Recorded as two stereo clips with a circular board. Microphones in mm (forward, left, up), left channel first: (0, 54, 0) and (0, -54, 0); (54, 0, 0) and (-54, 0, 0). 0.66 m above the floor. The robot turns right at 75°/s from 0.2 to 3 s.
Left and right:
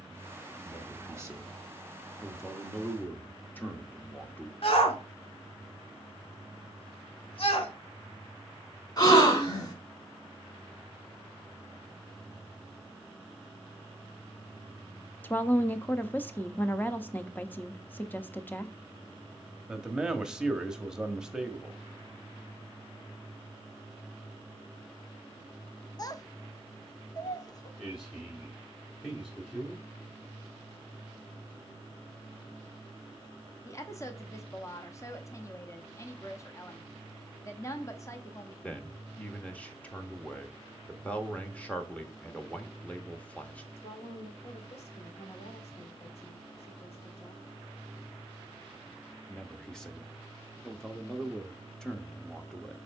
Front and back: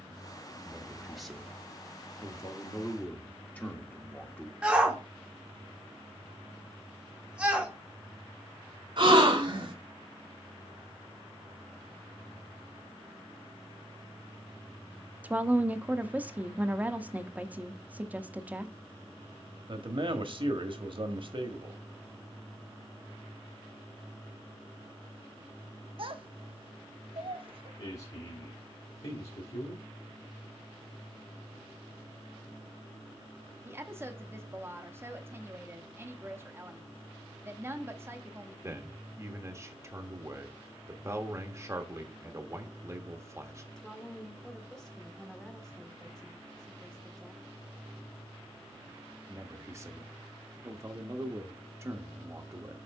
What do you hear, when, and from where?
0.6 s a man speaking: 130° right, 1.1 m; by 4.5 s 45° left, 1.1 m
4.6 s a shout: 100° left, 1.9 m
9.0 s a gasp: 140° left, 1.6 m
15.2 s a woman speaking: 130° left, 0.6 m
19.7 s a man speaking: 170° right, 1.0 m
26.0 s a child speaking: 145° left, 0.7 m
27.8 s a man speaking: 5° right, 1.5 m
33.6 s a woman speaking: 130° left, 0.8 m
38.6 s a man speaking: 155° left, 1.0 m
43.8 s a woman speaking: 85° left, 1.8 m
49.3 s a man speaking: 165° left, 0.6 m